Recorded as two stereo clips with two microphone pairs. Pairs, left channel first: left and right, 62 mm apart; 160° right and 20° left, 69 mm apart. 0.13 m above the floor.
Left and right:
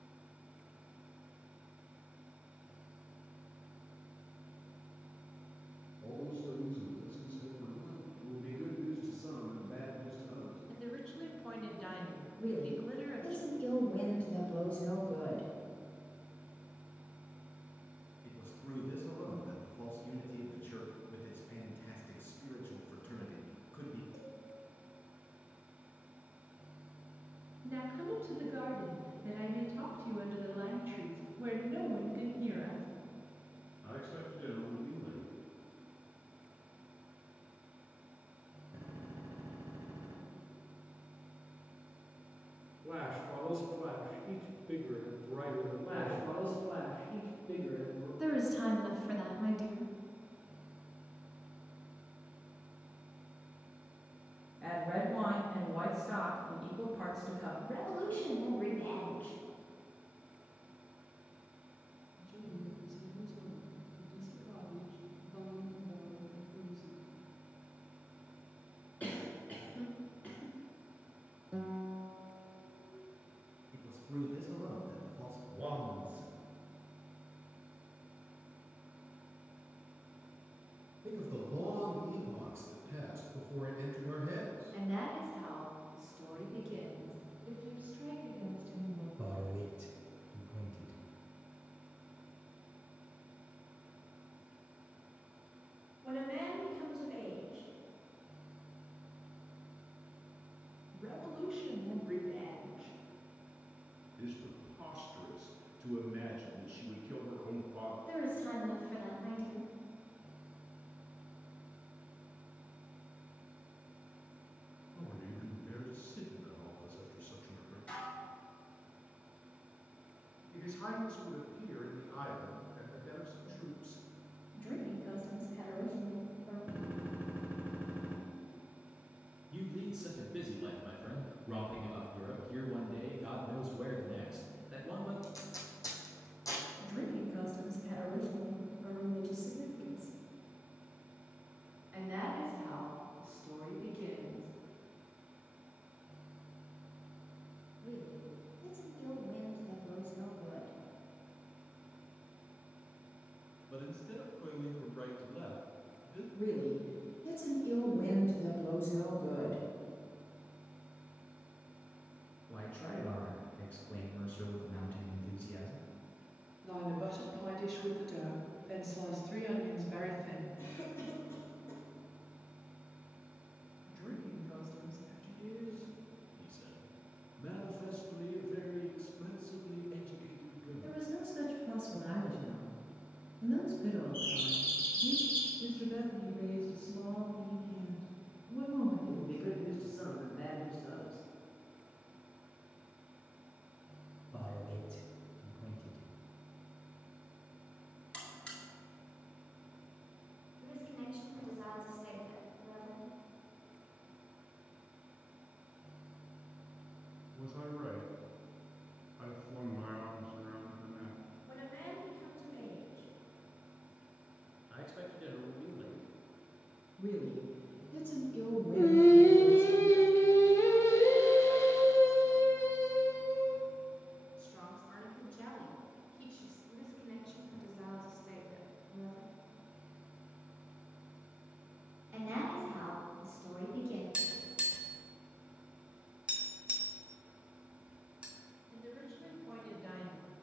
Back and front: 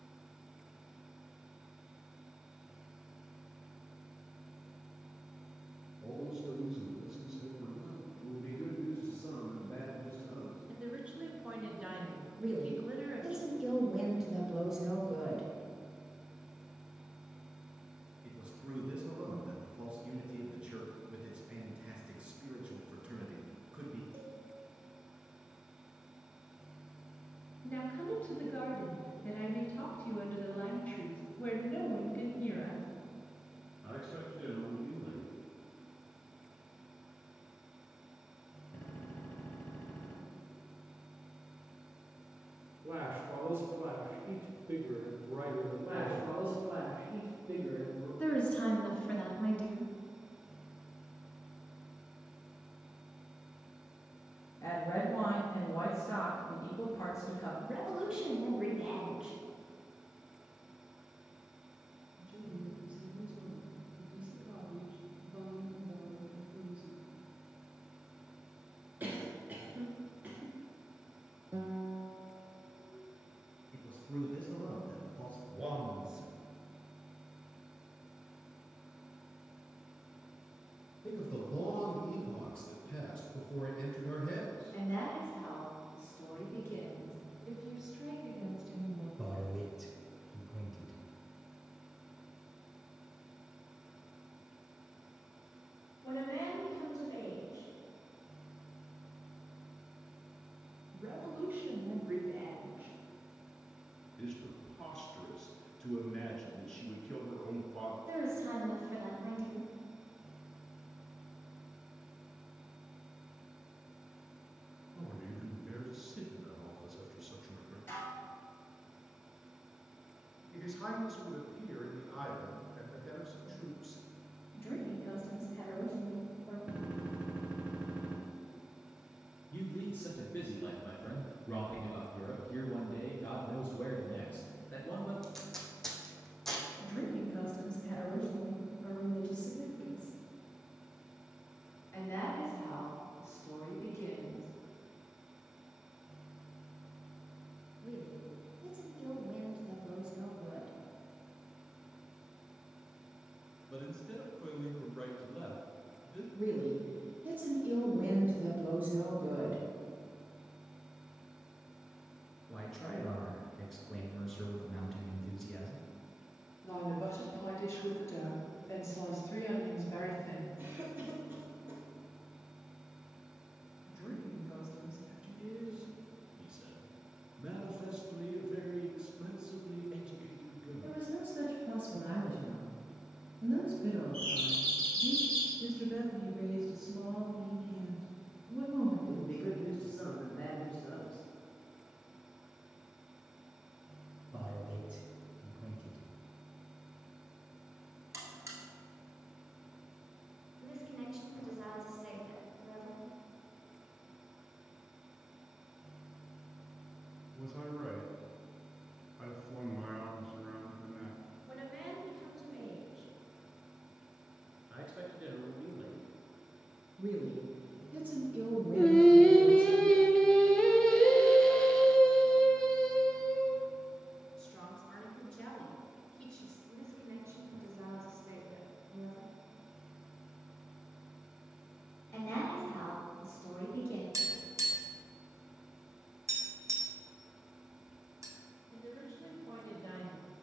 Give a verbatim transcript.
All stories and lessons hidden away will be good news to some and bad news to others. And the richly pointed diamond with the Really? glitter of What's the gill wind that blows no good? It was through this alone that the false unity of the church, with its fantastic spiritual fraternity, could be. Now come into the garden, that I may talk to you under the lime trees, where no one can hear us. I expect dinner will be late. Flash follows flash, each bigger and brighter than the Flash other. follows flash, each bigger and br- There is time enough for that, my dear. Add red wine and white stock in equal parts to cup. Revolution or revenge? Julia is Henry's mother. It is the cottage, vine, vine, and crimson. It was through this alone that the false wands. Think of the long epochs that passed before it entered our heads. And that is how the story begins. If you strike against any more. Borrow it, he pointed. When a man becomes of age. Revolution or revenge? It is preposterous to imagine that she would kill her own father. There is time enough for that, my dear. How are you even bear to sit in that office after such murder? If His Highness would appear in the island at the head of some troops. Drinking customs at Rosenville. You lead such a busy life, my friend, romping about Europe, here one day, God knows where the next, that one but... Drinking customs at Rosenville are religious significance. And that is how the story begins. Really? It's a gill wind that blows no good. But instead of coiling from right to left, this... Really? It's an ill wind that blows no good. Why, Trigon, exclaimed Mercer with mounting enthusiasm. Line a buttered pie dish with the dough, then slice three onions very thin. Drinking customs at is, he said, manifestly a very expensively educated girl. There was no such fuss when I was young. In those good old times. Mister Bethany raised a small, lean hand. One moment. It will be good news to some and bad news to others. Borrow it, he pointed. With connection for desire to say that, Reverend. Was I right? I flung my arms around her neck. When a man becomes of age. I expect dinner will be late. Really? It's an ill wind. Strong's article jelly. Peaches with connection for desire to say that, Reverend. And that is how the story begins. And the richly pointed diamond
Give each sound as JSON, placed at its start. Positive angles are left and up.
{"t": 6.0, "sound": "a man speaking", "azimuth_deg": 95, "distance_m": 1.9}
{"t": 8.1, "sound": "a man speaking", "azimuth_deg": 175, "distance_m": 1.8}
{"t": 10.7, "sound": "a woman speaking", "azimuth_deg": 35, "distance_m": 1.0}
{"t": 12.4, "sound": "a woman speaking", "azimuth_deg": 90, "distance_m": 1.4}
{"t": 18.2, "sound": "a man speaking", "azimuth_deg": 75, "distance_m": 1.3}
{"t": 24.1, "sound": "a cowbell", "azimuth_deg": 65, "distance_m": 1.1}
{"t": 27.6, "sound": "a woman speaking", "azimuth_deg": -115, "distance_m": 1.5}
{"t": 33.8, "sound": "a man speaking", "azimuth_deg": 95, "distance_m": 1.6}
{"t": 38.7, "sound": "a gunshot", "azimuth_deg": -100, "distance_m": 1.1}
{"t": 42.8, "sound": "a man speaking", "azimuth_deg": -5, "distance_m": 1.3}
{"t": 45.8, "sound": "a man speaking", "azimuth_deg": 55, "distance_m": 1.8}
{"t": 48.2, "sound": "a woman speaking", "azimuth_deg": -170, "distance_m": 1.1}
{"t": 54.6, "sound": "a woman speaking", "azimuth_deg": 180, "distance_m": 1.5}
{"t": 57.6, "sound": "a woman speaking", "azimuth_deg": 85, "distance_m": 1.6}
{"t": 62.2, "sound": "a woman speaking", "azimuth_deg": 5, "distance_m": 1.3}
{"t": 69.0, "sound": "a cough", "azimuth_deg": 45, "distance_m": 1.8}
{"t": 71.5, "sound": "a guitar", "azimuth_deg": -25, "distance_m": 0.5}
{"t": 73.7, "sound": "a man speaking", "azimuth_deg": -105, "distance_m": 1.5}
{"t": 75.5, "sound": "a man speaking", "azimuth_deg": -50, "distance_m": 1.2}
{"t": 81.0, "sound": "a man speaking", "azimuth_deg": -110, "distance_m": 1.4}
{"t": 84.7, "sound": "a woman speaking", "azimuth_deg": -160, "distance_m": 1.9}
{"t": 87.5, "sound": "a woman speaking", "azimuth_deg": -55, "distance_m": 1.3}
{"t": 89.2, "sound": "a man speaking", "azimuth_deg": -70, "distance_m": 1.1}
{"t": 96.0, "sound": "a woman speaking", "azimuth_deg": -170, "distance_m": 2.0}
{"t": 100.9, "sound": "a woman speaking", "azimuth_deg": -15, "distance_m": 1.3}
{"t": 104.2, "sound": "a man speaking", "azimuth_deg": -115, "distance_m": 1.1}
{"t": 108.1, "sound": "a woman speaking", "azimuth_deg": 40, "distance_m": 2.0}
{"t": 115.0, "sound": "a man speaking", "azimuth_deg": 100, "distance_m": 1.2}
{"t": 117.9, "sound": "dishes clattering", "azimuth_deg": 155, "distance_m": 1.5}
{"t": 120.5, "sound": "a man speaking", "azimuth_deg": 115, "distance_m": 1.3}
{"t": 124.5, "sound": "a woman speaking", "azimuth_deg": 155, "distance_m": 2.0}
{"t": 126.7, "sound": "a gunshot", "azimuth_deg": -40, "distance_m": 0.9}
{"t": 129.5, "sound": "a man speaking", "azimuth_deg": -155, "distance_m": 1.3}
{"t": 135.2, "sound": "tape being pulled", "azimuth_deg": 115, "distance_m": 1.1}
{"t": 136.8, "sound": "a woman speaking", "azimuth_deg": 160, "distance_m": 1.7}
{"t": 141.9, "sound": "a woman speaking", "azimuth_deg": -135, "distance_m": 2.0}
{"t": 147.8, "sound": "a woman speaking", "azimuth_deg": 75, "distance_m": 1.2}
{"t": 153.7, "sound": "a man speaking", "azimuth_deg": 140, "distance_m": 1.1}
{"t": 156.3, "sound": "a woman speaking", "azimuth_deg": 65, "distance_m": 1.7}
{"t": 162.5, "sound": "a man speaking", "azimuth_deg": 120, "distance_m": 1.5}
{"t": 166.6, "sound": "a woman speaking", "azimuth_deg": 180, "distance_m": 1.9}
{"t": 170.6, "sound": "a cough", "azimuth_deg": 60, "distance_m": 1.8}
{"t": 173.9, "sound": "a woman speaking", "azimuth_deg": 160, "distance_m": 2.0}
{"t": 175.2, "sound": "a man speaking", "azimuth_deg": 70, "distance_m": 1.1}
{"t": 180.8, "sound": "a woman speaking", "azimuth_deg": -20, "distance_m": 1.5}
{"t": 184.1, "sound": "a doorbell", "azimuth_deg": 140, "distance_m": 1.7}
{"t": 185.6, "sound": "a woman speaking", "azimuth_deg": 90, "distance_m": 1.1}
{"t": 189.0, "sound": "a man speaking", "azimuth_deg": 155, "distance_m": 1.1}
{"t": 194.3, "sound": "a man speaking", "azimuth_deg": 45, "distance_m": 1.1}
{"t": 198.1, "sound": "a buzzer", "azimuth_deg": 25, "distance_m": 1.1}
{"t": 200.6, "sound": "a woman speaking", "azimuth_deg": -50, "distance_m": 1.4}
{"t": 207.3, "sound": "a man speaking", "azimuth_deg": -65, "distance_m": 1.0}
{"t": 211.5, "sound": "a woman speaking", "azimuth_deg": 105, "distance_m": 1.5}
{"t": 214.7, "sound": "a man speaking", "azimuth_deg": -25, "distance_m": 1.3}
{"t": 217.0, "sound": "a woman speaking", "azimuth_deg": 55, "distance_m": 1.3}
{"t": 218.7, "sound": "singing", "azimuth_deg": 120, "distance_m": 0.5}
{"t": 224.4, "sound": "a woman speaking", "azimuth_deg": 140, "distance_m": 1.6}
{"t": 226.7, "sound": "a woman speaking", "azimuth_deg": 10, "distance_m": 1.6}
{"t": 232.1, "sound": "a woman speaking", "azimuth_deg": -145, "distance_m": 1.9}
{"t": 234.1, "sound": "tapping", "azimuth_deg": -15, "distance_m": 1.0}
{"t": 238.7, "sound": "a woman speaking", "azimuth_deg": 180, "distance_m": 2.0}